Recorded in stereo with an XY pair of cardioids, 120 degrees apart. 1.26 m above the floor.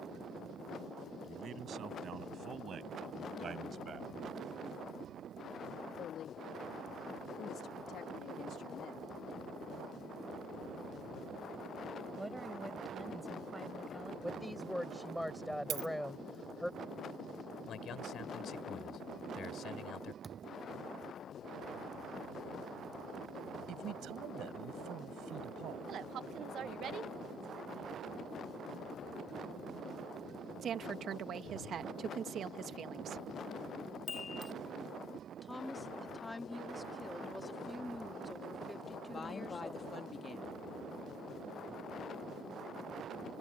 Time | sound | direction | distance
1.2 | a man speaking | 50° right | ?
6.0 | a woman speaking | 60° left | ?
12.2 | a woman speaking | 10° right | ?
14.2 | a woman speaking | 5° left | ?
15.7 | a dropped coin | 60° right | ?
17.7 | a man speaking | 55° left | ?
20.2 | a thud | 20° right | ?
23.7 | a man speaking | 65° right | ?
25.9 | a woman speaking | 55° right | ?
30.6 | a woman speaking | 50° right | ?
34.1 | a chime | 35° left | ?
35.4 | a woman speaking | 10° left | ?
39.1 | a woman speaking | 30° left | ?